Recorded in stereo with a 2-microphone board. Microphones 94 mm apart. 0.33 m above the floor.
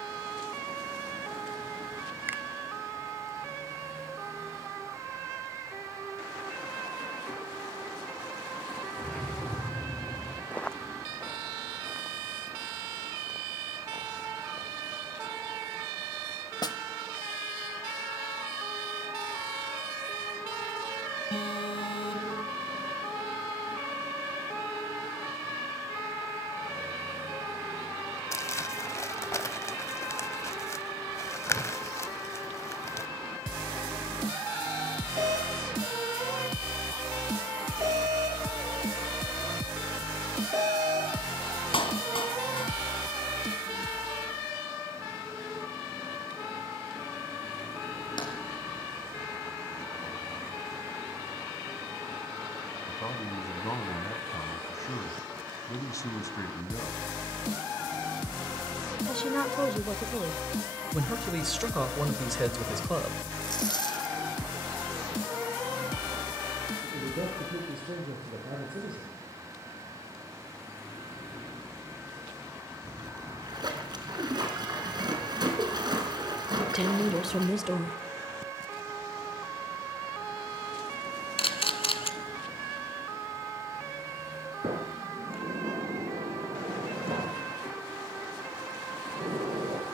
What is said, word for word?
Probably use a gun on that time for sure. Maybe she was straightened up. Has she not told you what to do? When Hercules struck off one of these heads with his club. It was best to keep these things up to the private citizen. Ten meters from this door.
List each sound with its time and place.
2.3 s a finger snap: 20° right (ahead or behind), 0.6 m
9.0 s a whoosh: 10° left (ahead or behind), 6 m
10.5 s footsteps: 20° left (ahead or behind), 1.0 m; by 16.1 s 60° right (ahead or behind), 5 m
16.6 s a snare drum: 45° left (ahead or behind), 1.3 m
21.3 s an alarm: 65° left (ahead or behind), 6 m
28.3 s crumpling: 30° left (ahead or behind), 0.8 m
35.2 s a doorbell: 35° right (ahead or behind), 8.5 m
41.7 s a clap: 70° left (ahead or behind), 2 m
48.2 s tapping: 55° left (ahead or behind), 5 m
52.9 s a man speaking: 35° left (ahead or behind), 2 m
59.1 s a woman speaking: 10° left (ahead or behind), 0.8 m
60.9 s a man speaking: 5° right (ahead or behind), 1.5 m
63.4 s a dropped coin: 50° left (ahead or behind), 2 m
66.8 s a man speaking: 60° right (ahead or behind), 7 m
72.8 s a splash: 50° right (ahead or behind), 4 m
76.5 s a woman speaking: 5° right (ahead or behind), 1.1 m
81.4 s a camera shutter: 75° left (ahead or behind), 1.8 m
84.6 s a sliding door: 80° right, 7.5 m